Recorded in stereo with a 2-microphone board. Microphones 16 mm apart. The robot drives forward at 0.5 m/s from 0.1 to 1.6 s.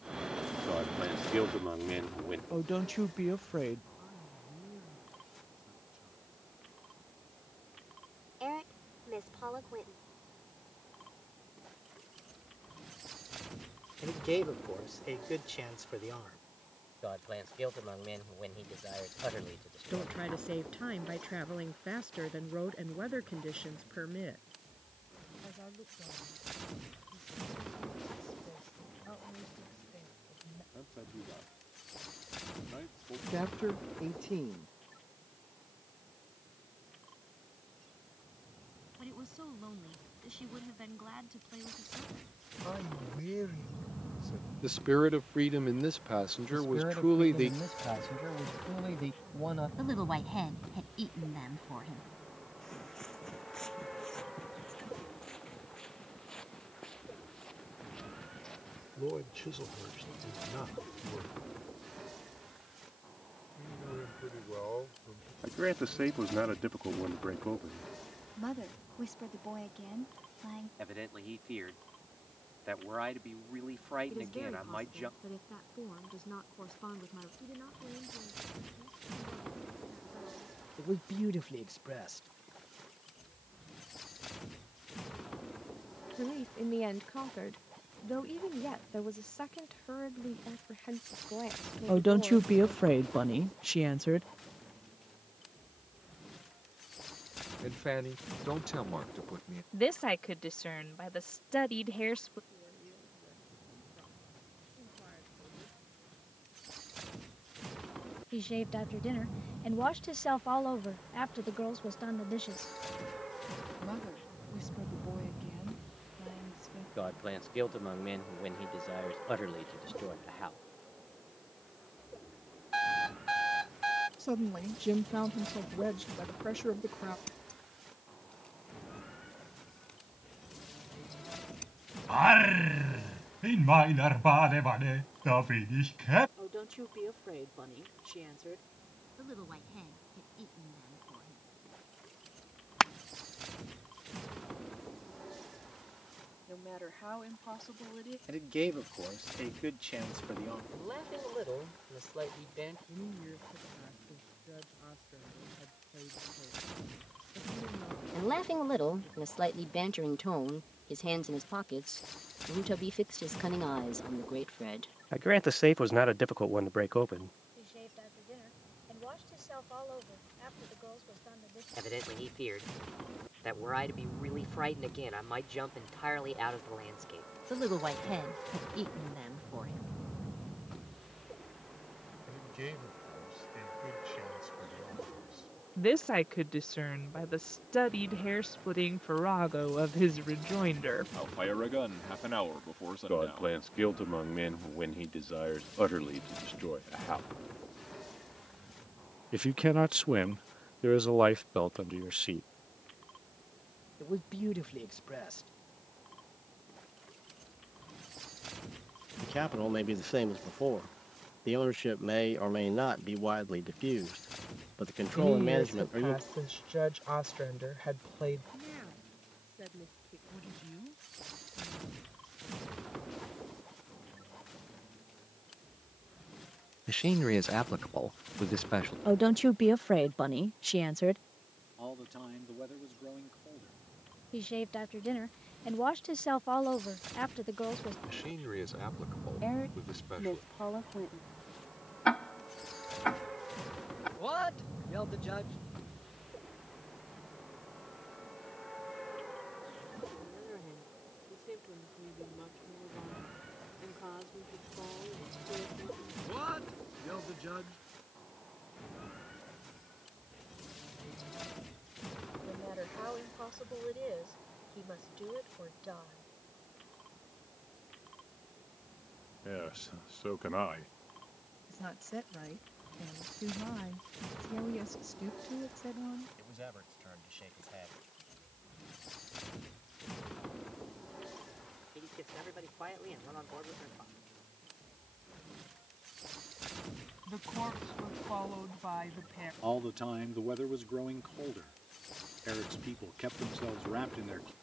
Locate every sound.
0.7 s a man speaking: 80° right; by 2.4 s 75° right (ahead or behind)
2.5 s a woman speaking: 5° left (ahead or behind)
4.0 s a man speaking: 70° right (ahead or behind)
8.4 s a woman speaking: 65° right (ahead or behind)
14.0 s a man speaking: 5° left (ahead or behind)
17.0 s a man speaking: 25° left (ahead or behind)
19.9 s a woman speaking: 80° right
25.4 s a woman speaking: 40° left (ahead or behind)
30.7 s a man speaking: 15° left (ahead or behind)
33.3 s a man speaking: 65° right (ahead or behind)
39.0 s a woman speaking: 45° right (ahead or behind)
42.6 s a man speaking: 25° right (ahead or behind)
44.6 s a man speaking: 55° right (ahead or behind)
46.5 s a man speaking: 15° right (ahead or behind)
49.8 s a woman speaking: 15° right (ahead or behind)
52.6 s footsteps: 35° left (ahead or behind); by 58.9 s 40° left (ahead or behind)
59.0 s a man speaking: 20° left (ahead or behind)
63.6 s a man speaking: 85° left
65.4 s a man speaking: 60° right (ahead or behind)
68.4 s a woman speaking: 5° left (ahead or behind)
70.8 s a man speaking: 50° right (ahead or behind)
74.1 s a woman speaking: 70° left (ahead or behind)
77.4 s a woman speaking: 55° right (ahead or behind)
80.8 s a man speaking: 5° left (ahead or behind)
86.2 s a woman speaking: 60° left (ahead or behind)
91.9 s a woman speaking: 30° right (ahead or behind)
97.6 s a man speaking: 30° right (ahead or behind)
99.7 s a woman speaking: 75° left (ahead or behind)
102.5 s a woman speaking: 75° right (ahead or behind)
108.3 s a woman speaking: 55° left (ahead or behind)
113.8 s a woman speaking: 20° right (ahead or behind)
117.0 s a man speaking: 35° left (ahead or behind)
122.7 s an alarm clock: 30° right (ahead or behind)
124.2 s a woman speaking: 10° right (ahead or behind)
127.3 s scissors: 85° left
132.1 s singing: 50° right (ahead or behind)
136.4 s a woman speaking: 55° right (ahead or behind)
139.2 s a woman speaking: 50° right (ahead or behind)
142.8 s crushing: 40° left (ahead or behind)
146.5 s a woman speaking: 10° left (ahead or behind)
148.3 s a man speaking: 80° right
150.7 s a woman speaking: 65° right (ahead or behind)
152.9 s a woman speaking: 5° right (ahead or behind)
158.1 s a woman speaking: 50° left (ahead or behind)
165.1 s a man speaking: 10° right (ahead or behind)
167.6 s a woman speaking: 25° right (ahead or behind)
171.8 s a man speaking: 20° left (ahead or behind)
177.5 s a woman speaking: 75° right (ahead or behind)
182.3 s a man speaking: 45° right (ahead or behind)
185.8 s a woman speaking: 55° left (ahead or behind)
191.2 s a man speaking: 15° left (ahead or behind)
193.1 s a man speaking: 65° left (ahead or behind)
199.3 s a man speaking: 80° right
204.0 s a man speaking: 70° left (ahead or behind)
209.2 s a man speaking: 5° right (ahead or behind)
215.2 s a woman speaking: 55° right (ahead or behind)
218.5 s a woman speaking: 85° right
220.3 s a woman speaking: 50° left (ahead or behind)
226.9 s a man speaking: 60° left (ahead or behind)
229.1 s a woman speaking: 5° left (ahead or behind)
231.8 s a man speaking: 5° left (ahead or behind)
234.3 s a woman speaking: 80° left
238.1 s a man speaking: 15° left (ahead or behind)
239.4 s a woman speaking: 85° left
242.1 s ticking: 85° left
244.2 s a man speaking: 75° left (ahead or behind)
250.2 s a woman speaking: 15° right (ahead or behind)
256.2 s a man speaking: 60° right (ahead or behind)
262.4 s a woman speaking: 70° right (ahead or behind)
269.4 s a man speaking: 35° left (ahead or behind)
271.7 s a woman speaking: 10° left (ahead or behind)
276.4 s a man speaking: 75° right (ahead or behind)
281.9 s a man speaking: 45° right (ahead or behind)
287.3 s a woman speaking: 40° right (ahead or behind)
289.6 s a man speaking: 45° right (ahead or behind)